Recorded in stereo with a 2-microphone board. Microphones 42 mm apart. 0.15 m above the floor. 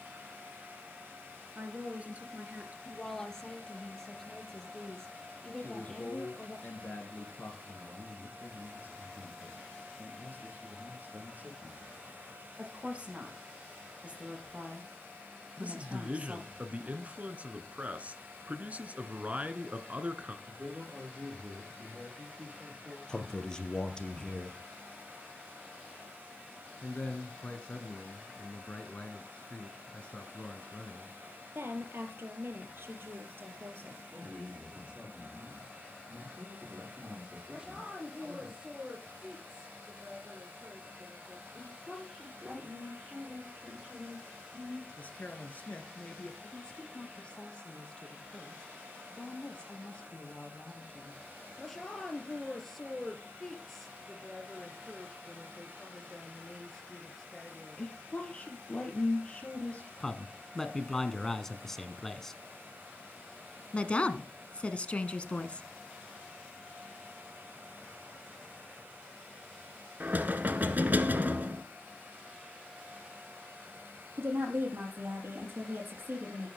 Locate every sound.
1.6 s a woman speaking: 35° right (ahead or behind), 3 m
2.9 s a woman speaking: 15° left (ahead or behind), 3.5 m
5.6 s a man speaking: 40° left (ahead or behind), 2.5 m
7.7 s a man speaking: 45° right (ahead or behind), 5.5 m
12.6 s a woman speaking: 30° right (ahead or behind), 6 m
15.6 s a man speaking: 40° right (ahead or behind), 1.7 m
20.5 s a man speaking: 45° right (ahead or behind), 5 m
23.1 s a man speaking: 20° left (ahead or behind), 3 m
26.8 s a man speaking: 30° left (ahead or behind), 1.6 m
31.6 s a woman speaking: 70° right (ahead or behind), 3.5 m
34.1 s a man speaking: 25° right (ahead or behind), 7.5 m
37.5 s a woman speaking: 15° right (ahead or behind), 5.5 m
41.5 s a woman speaking: 10° left (ahead or behind), 9 m
45.0 s a man speaking: 40° left (ahead or behind), 2.5 m
46.4 s a woman speaking: 25° left (ahead or behind), 4.5 m
51.6 s a woman speaking: 10° left (ahead or behind), 2.5 m
57.8 s a woman speaking: 25° left (ahead or behind), 3.5 m
60.0 s a man speaking: 10° left (ahead or behind), 1.3 m
63.7 s a woman speaking: 30° left (ahead or behind), 1.2 m
70.0 s knocking: 50° right (ahead or behind), 1.1 m
74.2 s a woman speaking: 65° right (ahead or behind), 5.5 m